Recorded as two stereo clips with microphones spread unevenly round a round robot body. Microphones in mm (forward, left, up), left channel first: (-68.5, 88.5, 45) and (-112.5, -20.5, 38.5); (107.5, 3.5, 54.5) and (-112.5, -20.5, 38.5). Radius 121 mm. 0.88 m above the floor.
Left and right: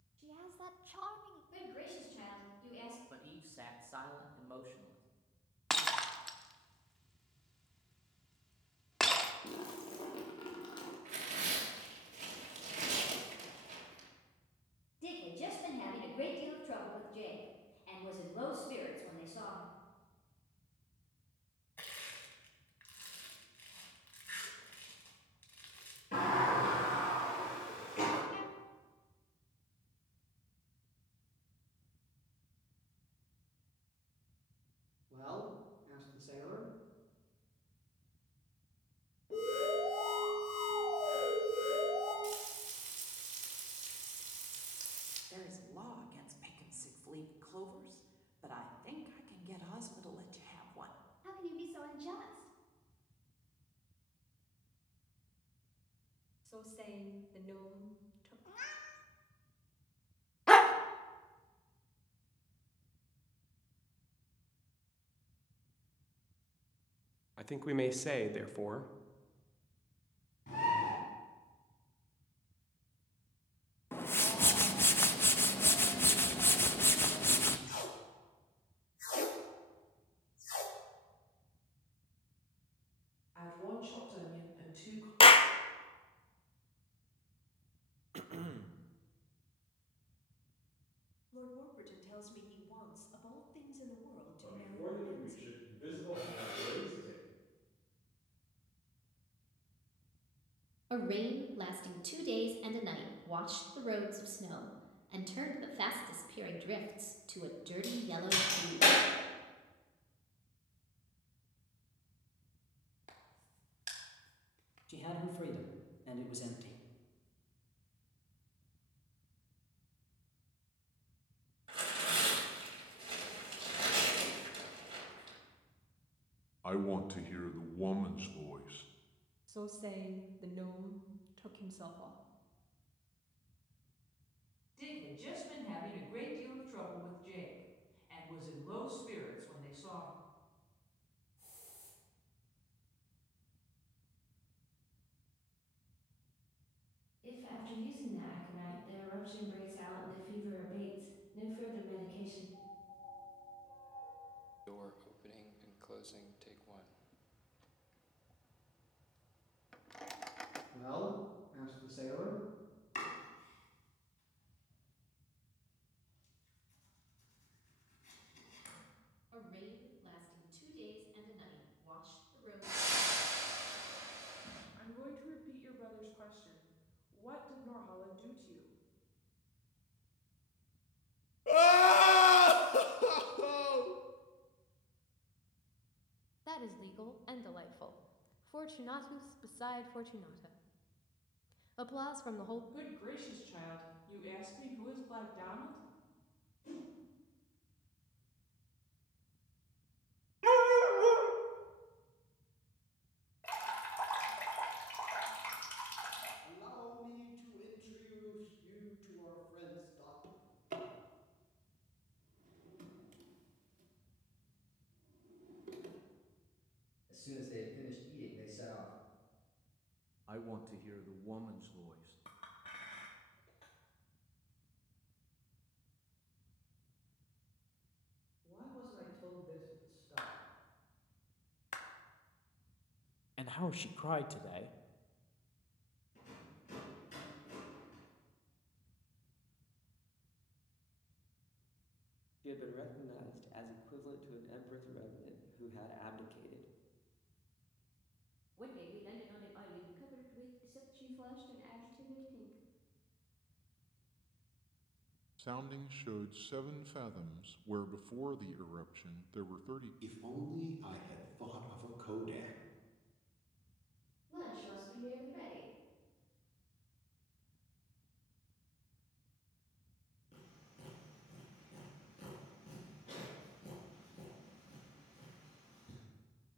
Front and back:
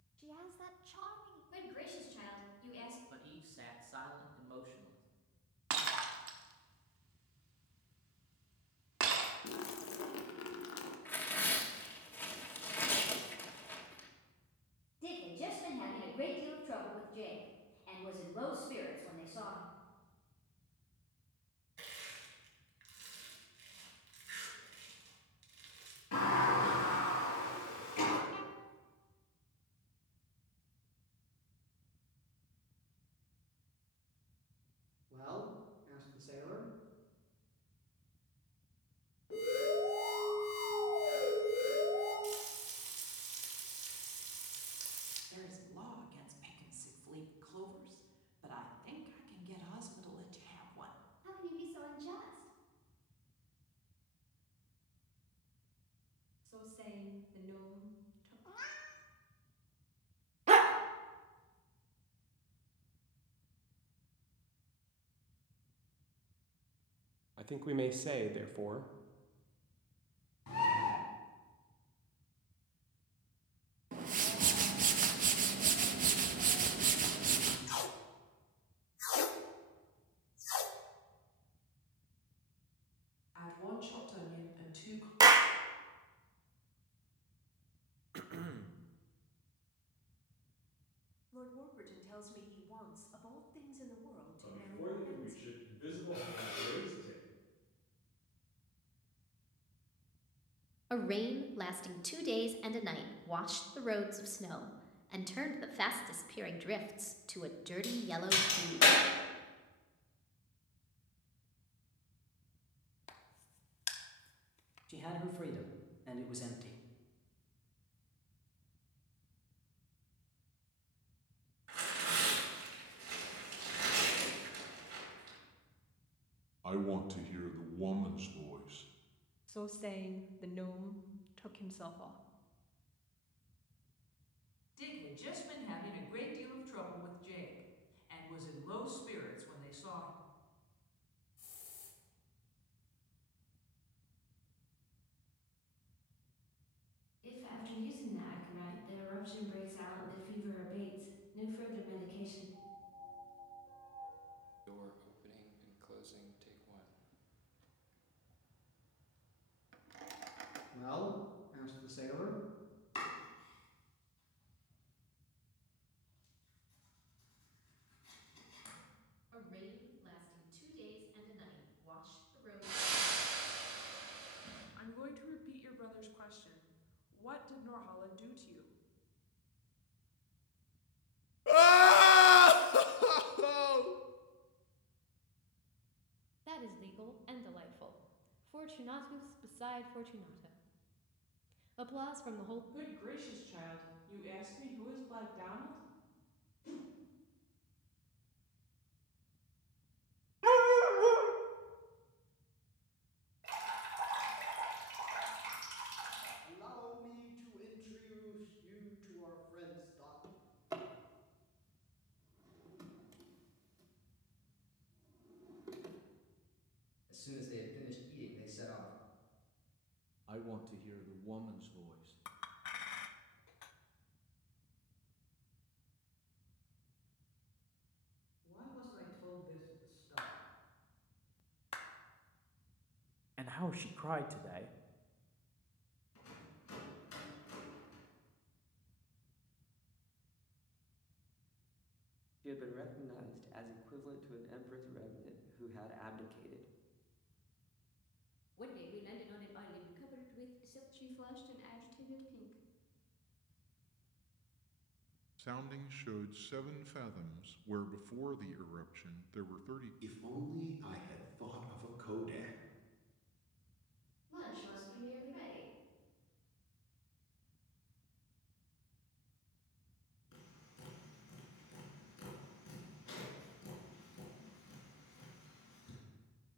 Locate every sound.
0.2 s a woman speaking: 80° right, 0.7 m; by 1.4 s 155° left, 1.5 m
1.5 s a woman speaking: 35° left, 4.5 m
3.1 s a man speaking: straight behind, 1.4 m
5.7 s breaking glass: 155° left, 1.2 m
9.4 s a splash: 15° left, 1.0 m
11.1 s tearing paper: 75° right, 1.2 m
15.0 s a woman speaking: 70° left, 2.5 m
21.8 s crushing: 140° left, 2.5 m
26.1 s a sliding door: 20° left, 6 m
28.3 s a violin: 70° left, 0.7 m
35.1 s a man speaking: 125° right, 2 m
39.3 s an alarm: 35° left, 6 m
42.2 s frying: 115° right, 2.0 m
45.3 s a woman speaking: straight behind, 2 m
51.2 s a woman speaking: 170° left, 3 m
56.5 s a woman speaking: 155° left, 3 m
58.5 s a cat meowing: 80° left, 0.9 m
60.5 s a dog barking: 140° left, 0.5 m
67.4 s a man speaking: 165° left, 0.7 m
70.5 s a bird: 30° left, 4 m
73.9 s a whoosh: 140° left, 0.8 m
77.7 s tape being pulled: 40° left, 0.7 m
83.3 s a woman speaking: 10° right, 4 m
85.2 s a clap: 115° left, 0.7 m
88.1 s throat clearing: 135° right, 0.6 m
91.3 s a woman speaking: 85° left, 2 m
94.4 s a man speaking: 10° left, 5 m
96.1 s dishes clattering: straight ahead, 6 m
100.9 s a woman speaking: 85° right, 1.3 m
107.8 s a crack: 40° left, 4.5 m
113.1 s a crack: 55° right, 0.7 m
114.9 s a man speaking: 95° left, 1.9 m
121.7 s tearing paper: 155° right, 3.5 m
126.6 s a man speaking: 140° left, 1.2 m
129.5 s a woman speaking: 80° right, 1.0 m
134.8 s a woman speaking: 20° right, 3 m
141.4 s a hiss: 10° right, 3 m
147.2 s a woman speaking: 15° left, 5 m
152.5 s a piano: 35° left, 4 m
154.7 s a microwave: 155° left, 0.9 m
160.7 s a man speaking: 15° right, 1.8 m
162.9 s chopping: 70° left, 3 m
169.3 s a woman speaking: 140° right, 3.5 m
172.6 s breathing: 175° right, 2.5 m
174.8 s a woman speaking: 10° right, 1.3 m
181.5 s crying: 45° left, 0.5 m
186.5 s a woman speaking: 125° left, 0.9 m
192.7 s a woman speaking: 120° left, 2.5 m
196.6 s a whoosh: 55° left, 4.5 m
200.4 s a dog barking: 105° right, 0.8 m
203.4 s dripping: 145° left, 3.5 m
206.4 s a man speaking: 95° left, 2.5 m
210.2 s a drawer: 100° right, 1.2 m
217.1 s a man speaking: 25° left, 4.5 m
220.3 s a man speaking: 155° right, 0.8 m
222.2 s a clink: 5° left, 0.5 m
228.4 s a man speaking: 25° right, 2.5 m
230.2 s a clap: 75° left, 1.0 m
233.4 s a man speaking: 110° left, 0.7 m
236.2 s a rattle: 20° left, 4.5 m
242.4 s a man speaking: 100° left, 1.5 m
248.6 s a woman speaking: 40° right, 1.6 m
250.9 s a woman speaking: 30° right, 1.7 m
255.4 s a man speaking: 150° right, 0.5 m
260.0 s a man speaking: 140° right, 2.5 m
264.3 s a woman speaking: straight ahead, 5 m
270.3 s tapping: 5° left, 4 m